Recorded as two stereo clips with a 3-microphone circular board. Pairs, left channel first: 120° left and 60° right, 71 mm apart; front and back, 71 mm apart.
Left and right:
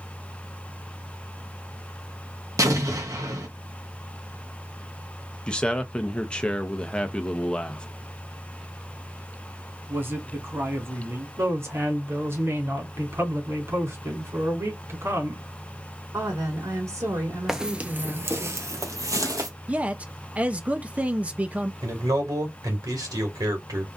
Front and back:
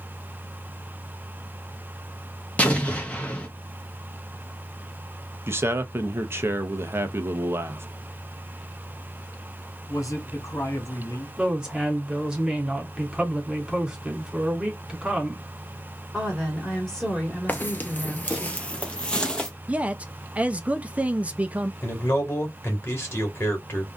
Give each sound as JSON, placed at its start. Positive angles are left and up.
{"t": 2.6, "sound": "an explosion", "azimuth_deg": -65, "distance_m": 1.3}
{"t": 5.5, "sound": "a man speaking", "azimuth_deg": -175, "distance_m": 0.8}
{"t": 9.9, "sound": "a man speaking", "azimuth_deg": -15, "distance_m": 1.6}
{"t": 11.4, "sound": "a woman speaking", "azimuth_deg": -100, "distance_m": 2.5}
{"t": 16.1, "sound": "a woman speaking", "azimuth_deg": -90, "distance_m": 2.0}
{"t": 17.5, "sound": "footsteps", "azimuth_deg": 15, "distance_m": 0.9}
{"t": 19.7, "sound": "a man speaking", "azimuth_deg": -120, "distance_m": 0.7}
{"t": 21.8, "sound": "a man speaking", "azimuth_deg": -50, "distance_m": 2.0}